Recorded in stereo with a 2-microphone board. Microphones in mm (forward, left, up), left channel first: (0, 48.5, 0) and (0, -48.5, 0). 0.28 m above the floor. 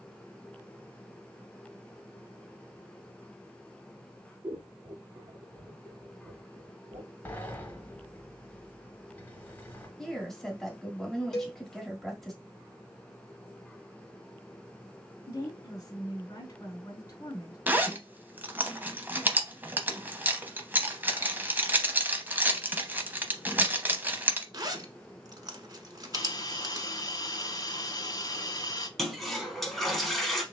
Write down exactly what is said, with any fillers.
Here, said that good woman when she could get her breath to... Dangerously knew right well what a torment.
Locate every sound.
4.4 s scissors: 75° right (ahead or behind), 0.6 m
7.2 s a sliding door: 15° left (ahead or behind), 0.8 m
10.0 s a woman speaking: centre (ahead or behind), 1.6 m
11.3 s a cowbell: 5° left (ahead or behind), 1.1 m
15.3 s a woman speaking: 35° left (ahead or behind), 1.3 m
17.7 s a zipper: 20° right (ahead or behind), 0.6 m
24.5 s a zipper: 40° right (ahead or behind), 0.8 m
26.1 s a hiss: 40° left (ahead or behind), 0.5 m
29.0 s a toilet flushing: centre (ahead or behind), 0.9 m